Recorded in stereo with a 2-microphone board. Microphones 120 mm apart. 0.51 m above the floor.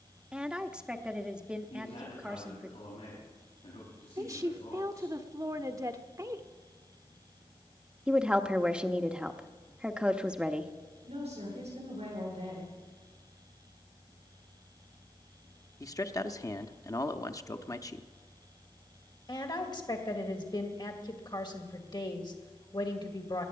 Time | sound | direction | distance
0.3 | a woman speaking | 10° right (ahead or behind) | 0.9 m
1.7 | a man speaking | 55° left (ahead or behind) | 4 m
4.2 | a woman speaking | 30° right (ahead or behind) | 0.9 m
8.1 | a woman speaking | 10° right (ahead or behind) | 0.7 m
11.1 | a woman speaking | 65° right (ahead or behind) | 9 m
15.8 | a man speaking | 30° left (ahead or behind) | 0.7 m
19.3 | a woman speaking | 35° left (ahead or behind) | 2.0 m